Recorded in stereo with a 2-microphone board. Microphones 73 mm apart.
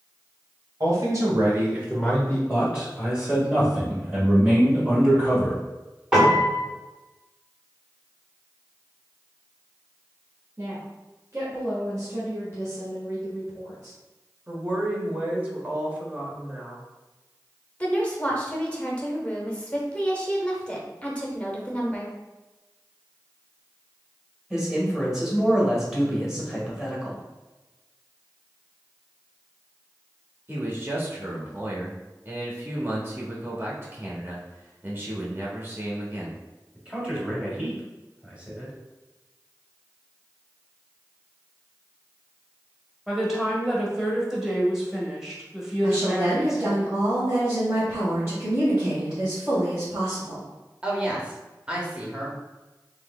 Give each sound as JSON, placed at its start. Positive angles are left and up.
{"t": 0.8, "sound": "a man speaking", "side_deg": -55, "distance_m": 1.9}
{"t": 2.5, "sound": "a man speaking", "side_deg": -20, "distance_m": 1.5}
{"t": 6.1, "sound": "a piano", "side_deg": -10, "distance_m": 1.3}
{"t": 10.6, "sound": "a woman speaking", "side_deg": -40, "distance_m": 1.2}
{"t": 14.5, "sound": "a woman speaking", "side_deg": -20, "distance_m": 1.0}
{"t": 17.8, "sound": "a woman speaking", "side_deg": 20, "distance_m": 0.9}
{"t": 24.5, "sound": "a man speaking", "side_deg": -5, "distance_m": 1.6}
{"t": 30.5, "sound": "a man speaking", "side_deg": -30, "distance_m": 1.1}
{"t": 36.8, "sound": "a man speaking", "side_deg": -15, "distance_m": 1.7}
{"t": 43.1, "sound": "a woman speaking", "side_deg": -5, "distance_m": 1.4}
{"t": 45.8, "sound": "a woman speaking", "side_deg": -40, "distance_m": 1.6}
{"t": 50.8, "sound": "a woman speaking", "side_deg": -15, "distance_m": 1.0}